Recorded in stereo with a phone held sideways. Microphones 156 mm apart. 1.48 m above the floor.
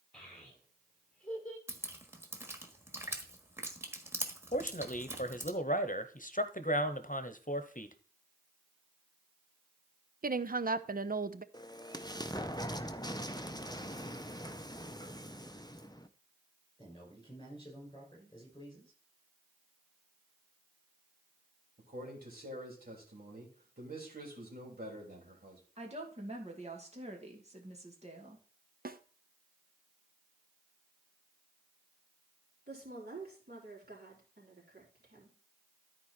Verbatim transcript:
Fortunately for his little rider, he struck the ground upon his four feet. Getting hung up in an old... Then nobody can manage his own property as he pleases? According to Sarah's testimony, the mistress was no better than her husband. I don't remember the austerity, said Missus Dale. The small lungs, Mother of God, another corrected him.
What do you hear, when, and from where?
0.1 s a child speaking: 5° left (ahead or behind), 5 m; by 1.6 s 10° left (ahead or behind), 3 m
1.7 s dripping: 15° right (ahead or behind), 1.3 m
4.5 s a man speaking: 55° left (ahead or behind), 0.8 m
10.2 s a woman speaking: 60° right (ahead or behind), 0.5 m
11.5 s an explosion: 25° left (ahead or behind), 0.5 m
16.8 s a man speaking: 25° left (ahead or behind), 6 m
21.8 s a man speaking: 65° right (ahead or behind), 3.5 m
25.8 s a woman speaking: 40° right (ahead or behind), 2 m
28.9 s a snare drum: 65° right (ahead or behind), 0.6 m
32.7 s a woman speaking: 75° right (ahead or behind), 3.5 m